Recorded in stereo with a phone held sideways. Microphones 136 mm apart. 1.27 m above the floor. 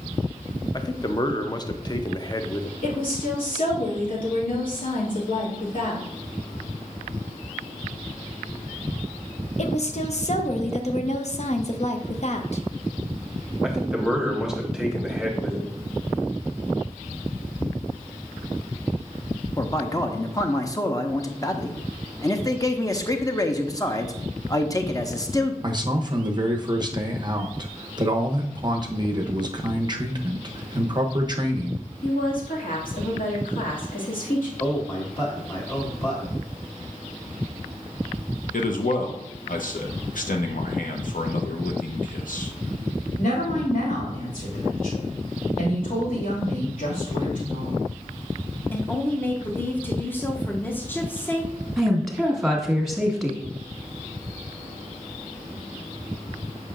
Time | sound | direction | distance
0.7 | a man speaking | 30° left (ahead or behind) | 0.6 m
2.8 | a woman speaking | 85° left | 2.5 m
9.6 | a woman speaking | 55° left (ahead or behind) | 0.7 m
13.6 | a man speaking | 5° right (ahead or behind) | 1.0 m
19.6 | a man speaking | 25° left (ahead or behind) | 0.7 m
25.6 | a man speaking | 30° right (ahead or behind) | 0.8 m
32.0 | a woman speaking | 85° left | 1.9 m
34.6 | a man speaking | 40° left (ahead or behind) | 1.5 m
38.5 | a man speaking | 80° left | 0.8 m
43.2 | a woman speaking | 85° left | 3 m
48.7 | a woman speaking | 15° left (ahead or behind) | 0.6 m
51.8 | a woman speaking | centre (ahead or behind) | 1.4 m